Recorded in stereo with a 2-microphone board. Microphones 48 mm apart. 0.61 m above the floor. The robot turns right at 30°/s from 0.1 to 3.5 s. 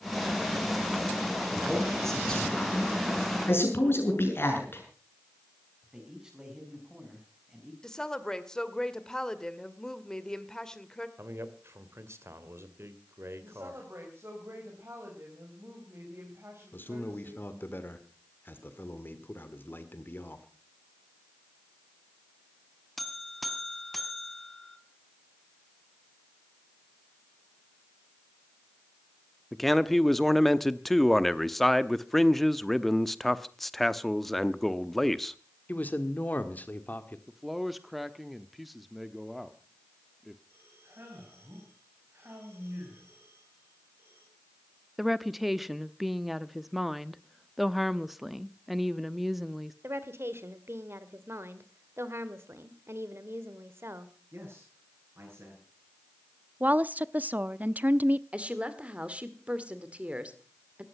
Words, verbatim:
I suppose it would be Abbott. They each lay hid in a corner, and each... To celebrate so great a paladin have moved me the impassioned curtain. Coming up from Princetown was a big gray car. To celebrate so great a paladin have moved me the impassioned... The sooner we start, the better, as the fellow may put out his light and be off. The canopy was ornamented, too, on every side with fringes, ribbons, tufts, tassels, and gold lace. He was enormously popular. The floor is cracking and pieces may go out. If... Hello, how new? The reputation of being out of his mind, though harmlessly, and even amusingly... The reputation of being out of his mind, though harmlessly, and even amusingly so. Yes, I said. Wallace took the sword and turned to meet... As she left the house, she burst into tears.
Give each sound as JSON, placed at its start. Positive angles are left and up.
{"t": 1.5, "sound": "a man speaking", "side_deg": -10, "distance_m": 6.5}
{"t": 5.8, "sound": "a man speaking", "side_deg": -10, "distance_m": 6.0}
{"t": 7.8, "sound": "a woman speaking", "side_deg": 10, "distance_m": 1.7}
{"t": 11.2, "sound": "a man speaking", "side_deg": -65, "distance_m": 2.0}
{"t": 13.4, "sound": "a woman speaking", "side_deg": -60, "distance_m": 4.0}
{"t": 16.7, "sound": "a man speaking", "side_deg": 45, "distance_m": 1.9}
{"t": 23.0, "sound": "a buzzer", "side_deg": 0, "distance_m": 1.8}
{"t": 29.5, "sound": "a man speaking", "side_deg": 5, "distance_m": 0.8}
{"t": 35.7, "sound": "a man speaking", "side_deg": 35, "distance_m": 1.7}
{"t": 37.3, "sound": "a man speaking", "side_deg": 0, "distance_m": 0.9}
{"t": 40.5, "sound": "a man speaking", "side_deg": -50, "distance_m": 5.0}
{"t": 45.0, "sound": "a woman speaking", "side_deg": 0, "distance_m": 0.7}
{"t": 49.8, "sound": "a woman speaking", "side_deg": -55, "distance_m": 1.8}
{"t": 54.3, "sound": "a man speaking", "side_deg": -60, "distance_m": 7.0}
{"t": 56.6, "sound": "a woman speaking", "side_deg": -35, "distance_m": 0.6}
{"t": 58.3, "sound": "a woman speaking", "side_deg": -25, "distance_m": 2.0}